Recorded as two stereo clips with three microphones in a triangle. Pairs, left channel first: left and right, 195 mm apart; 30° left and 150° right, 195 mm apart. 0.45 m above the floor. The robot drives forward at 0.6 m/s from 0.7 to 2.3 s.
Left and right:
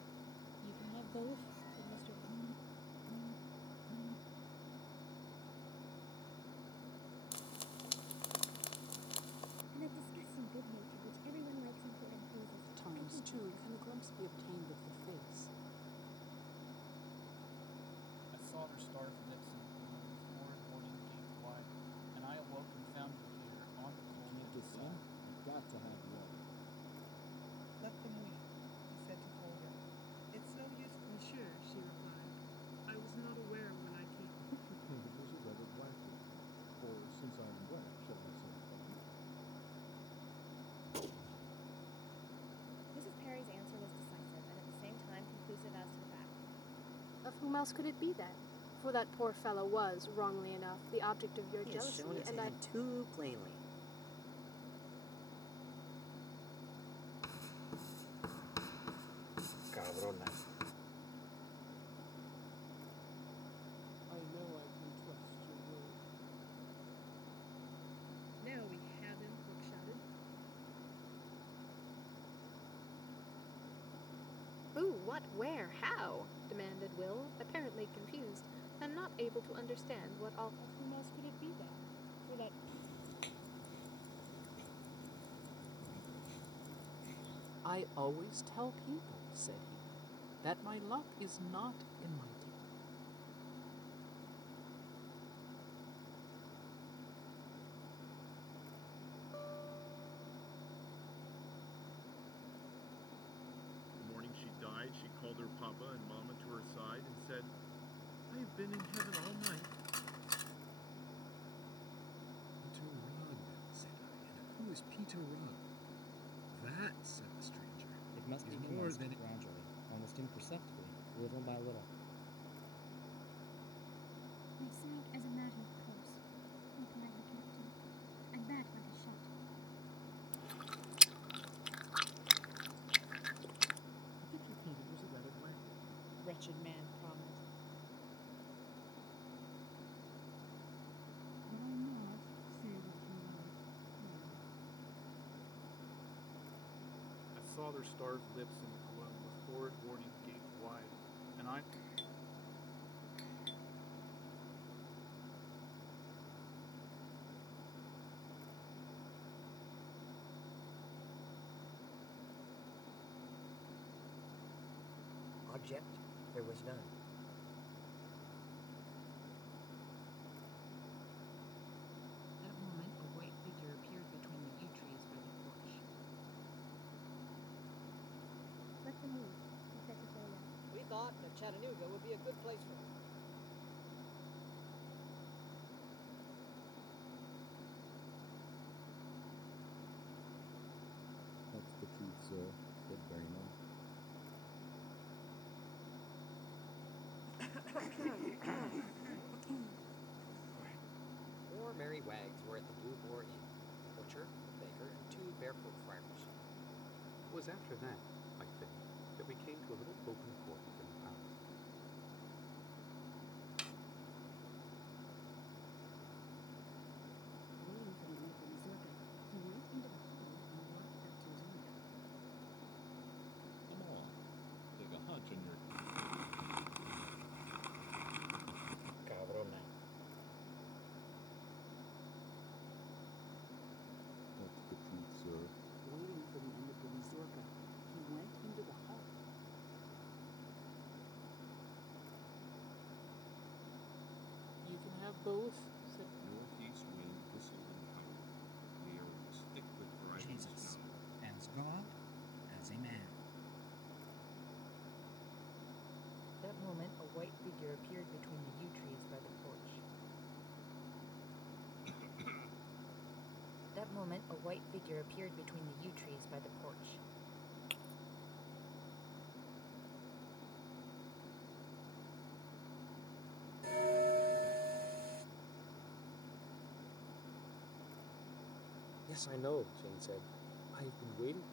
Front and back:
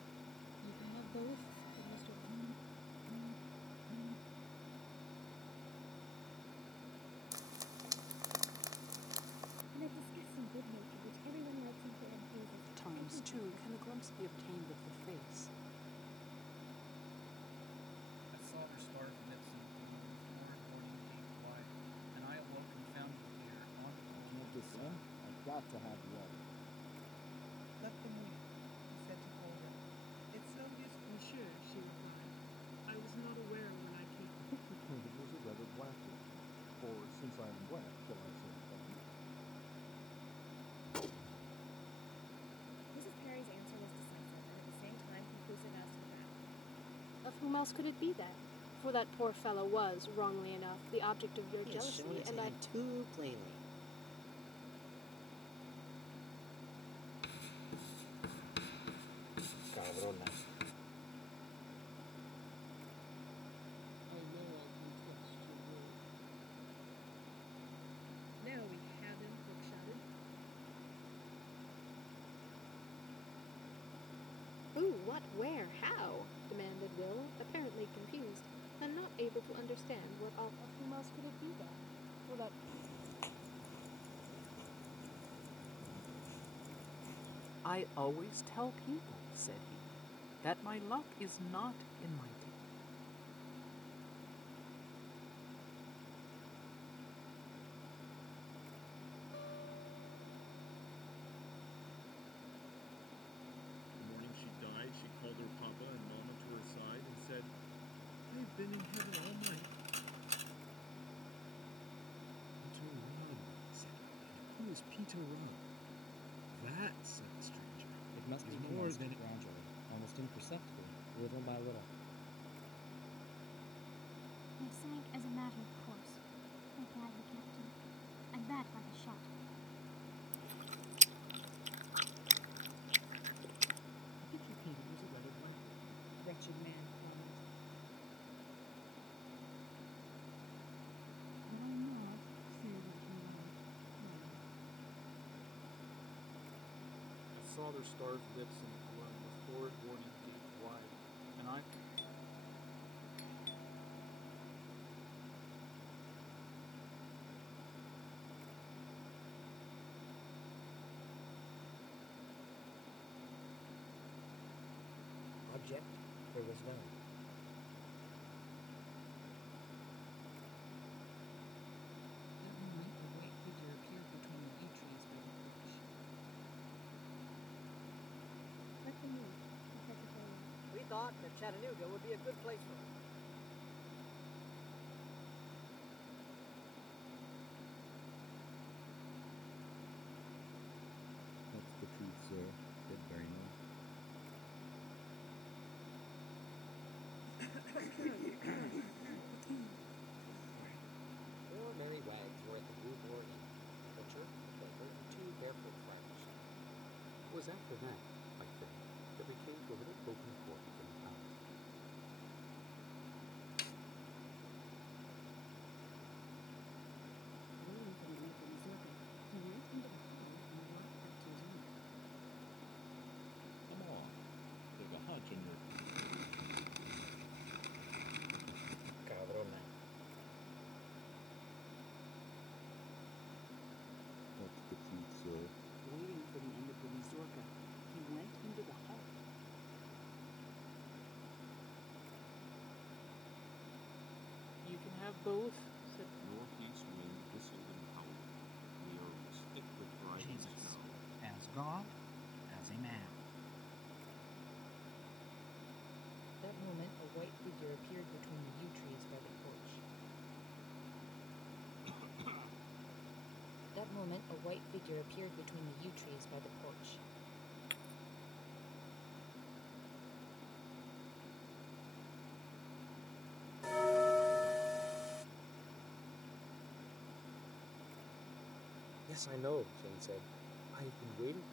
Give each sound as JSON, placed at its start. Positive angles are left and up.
{"t": 0.6, "sound": "a woman speaking", "azimuth_deg": 35}
{"t": 2.3, "sound": "a phone buzzing", "azimuth_deg": 150}
{"t": 7.3, "sound": "frying", "azimuth_deg": 145}
{"t": 9.7, "sound": "a woman speaking", "azimuth_deg": -115}
{"t": 12.7, "sound": "a woman speaking", "azimuth_deg": -65}
{"t": 18.3, "sound": "a man speaking", "azimuth_deg": -150}
{"t": 24.1, "sound": "a man speaking", "azimuth_deg": 100}
{"t": 27.8, "sound": "a woman speaking", "azimuth_deg": -125}
{"t": 31.1, "sound": "a woman speaking", "azimuth_deg": 65}
{"t": 34.4, "sound": "a man speaking", "azimuth_deg": 105}
{"t": 40.9, "sound": "a gunshot", "azimuth_deg": -55}
{"t": 42.9, "sound": "a woman speaking", "azimuth_deg": -5}
{"t": 47.2, "sound": "a woman speaking", "azimuth_deg": 45}
{"t": 51.6, "sound": "a man speaking", "azimuth_deg": -160}
{"t": 57.2, "sound": "writing", "azimuth_deg": 20}
{"t": 59.7, "sound": "a man speaking", "azimuth_deg": 30}
{"t": 64.1, "sound": "a woman speaking", "azimuth_deg": -165}
{"t": 68.4, "sound": "a woman speaking", "azimuth_deg": -120}
{"t": 74.8, "sound": "a woman speaking", "azimuth_deg": 0}
{"t": 80.6, "sound": "a woman speaking", "azimuth_deg": 135}
{"t": 82.7, "sound": "ticking", "azimuth_deg": 105}
{"t": 87.6, "sound": "a woman speaking", "azimuth_deg": -45}
{"t": 99.3, "sound": "a guitar", "azimuth_deg": 20}
{"t": 104.0, "sound": "a man speaking", "azimuth_deg": -5}
{"t": 108.7, "sound": "a dropped coin", "azimuth_deg": 160}
{"t": 112.6, "sound": "a man speaking", "azimuth_deg": -110}
{"t": 118.2, "sound": "a man speaking", "azimuth_deg": 60}
{"t": 124.6, "sound": "a woman speaking", "azimuth_deg": 120}
{"t": 130.3, "sound": "chewing", "azimuth_deg": -175}
{"t": 134.2, "sound": "a man speaking", "azimuth_deg": -25}
{"t": 136.2, "sound": "a woman speaking", "azimuth_deg": 0}
{"t": 141.5, "sound": "a woman speaking", "azimuth_deg": -120}
{"t": 147.3, "sound": "a man speaking", "azimuth_deg": -165}
{"t": 151.7, "sound": "a doorbell", "azimuth_deg": 75}
{"t": 165.5, "sound": "a man speaking", "azimuth_deg": -5}
{"t": 172.4, "sound": "a woman speaking", "azimuth_deg": 5}
{"t": 178.8, "sound": "a woman speaking", "azimuth_deg": -15}
{"t": 180.7, "sound": "a man speaking", "azimuth_deg": -45}
{"t": 191.5, "sound": "a man speaking", "azimuth_deg": 25}
{"t": 197.3, "sound": "throat clearing", "azimuth_deg": 5}
{"t": 201.5, "sound": "a man speaking", "azimuth_deg": 180}
{"t": 207.2, "sound": "a man speaking", "azimuth_deg": 170}
{"t": 213.6, "sound": "a snare drum", "azimuth_deg": -5}
{"t": 217.6, "sound": "a woman speaking", "azimuth_deg": 60}
{"t": 223.7, "sound": "a man speaking", "azimuth_deg": 70}
{"t": 225.7, "sound": "crumpling", "azimuth_deg": -170}
{"t": 229.1, "sound": "a man speaking", "azimuth_deg": -125}
{"t": 234.4, "sound": "a man speaking", "azimuth_deg": 85}
{"t": 235.8, "sound": "a woman speaking", "azimuth_deg": -70}
{"t": 244.7, "sound": "a woman speaking", "azimuth_deg": -45}
{"t": 246.2, "sound": "a man speaking", "azimuth_deg": -95}
{"t": 250.2, "sound": "a man speaking", "azimuth_deg": -65}
{"t": 256.4, "sound": "a woman speaking", "azimuth_deg": 15}
{"t": 261.8, "sound": "a cough", "azimuth_deg": -95}
{"t": 263.8, "sound": "a woman speaking", "azimuth_deg": -15}
{"t": 267.7, "sound": "breaking glass", "azimuth_deg": -145}
{"t": 273.6, "sound": "a bell", "azimuth_deg": -60}
{"t": 279.1, "sound": "a man speaking", "azimuth_deg": 150}